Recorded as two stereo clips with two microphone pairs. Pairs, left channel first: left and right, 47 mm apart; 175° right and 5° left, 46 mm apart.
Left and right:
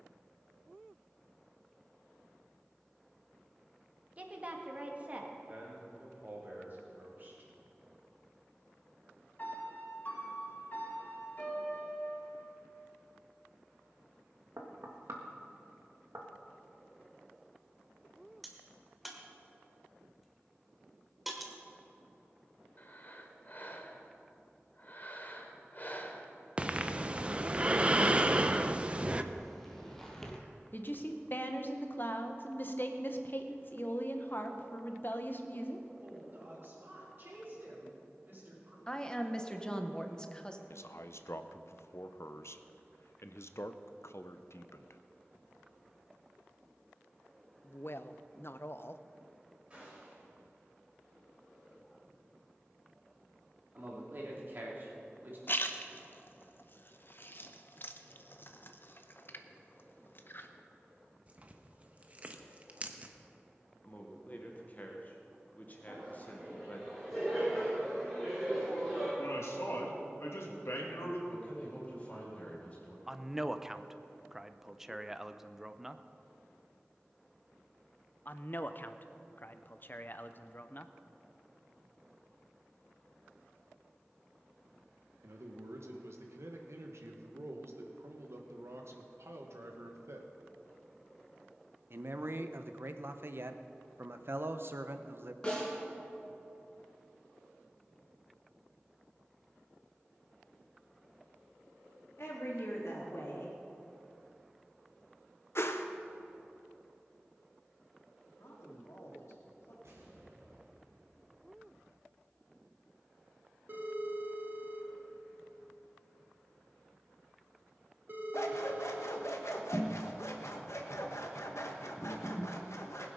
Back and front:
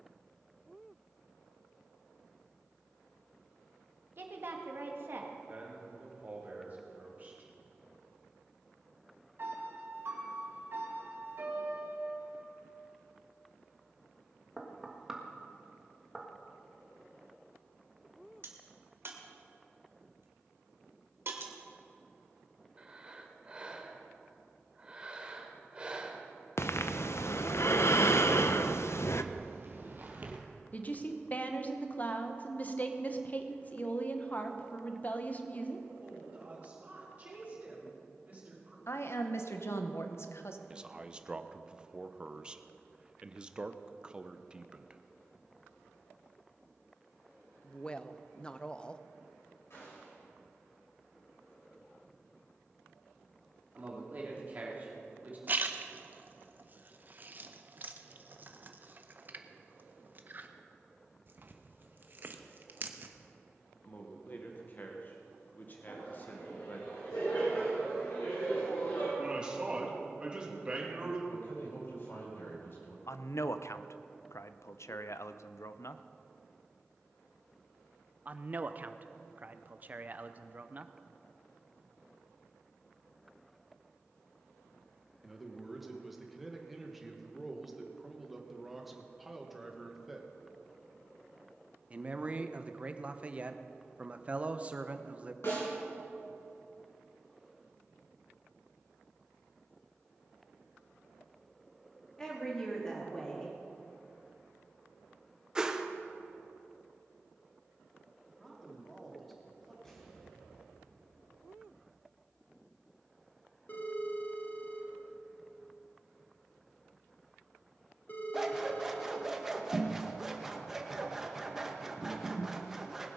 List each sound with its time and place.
4.2 s a woman speaking: 35° right, 1.6 m
5.5 s a man speaking: 50° right, 3.5 m
9.4 s a piano: 40° left, 4 m
14.6 s knocking: 80° right, 1.5 m
18.4 s a crack: 5° right, 1.5 m
22.8 s breathing: 60° left, 1.3 m
26.6 s breathing: 155° right, 0.5 m
29.3 s footsteps: straight ahead, 2.5 m; by 30.4 s 25° left, 1.4 m
30.7 s a woman speaking: 130° left, 1.1 m
36.0 s a woman speaking: 55° right, 5 m
38.9 s a woman speaking: 160° left, 0.9 m
40.7 s a man speaking: 75° left, 0.6 m
47.6 s a woman speaking: 115° left, 0.5 m
49.7 s a gunshot: 155° right, 5 m
53.8 s a man speaking: 50° right, 3 m
55.5 s a splash: 50° left, 0.7 m
61.3 s tearing paper: 35° right, 0.8 m
63.8 s a man speaking: 140° left, 1.2 m
65.9 s laughter: 175° left, 4 m
69.2 s a man speaking: 75° left, 2.5 m
71.3 s a man speaking: 150° left, 4.5 m
73.1 s a man speaking: 170° right, 0.5 m
78.2 s a man speaking: 50° left, 0.6 m
85.2 s a man speaking: 85° right, 1.5 m
91.9 s a man speaking: 60° right, 0.7 m
95.4 s a snare drum: 160° left, 5 m
102.2 s a woman speaking: 110° left, 3 m
105.5 s a whoosh: 75° left, 0.8 m
108.2 s a man speaking: 95° left, 3 m
109.8 s an explosion: 95° right, 4 m
113.7 s a phone ringing: 130° right, 1.6 m
118.3 s scissors: 85° left, 1.1 m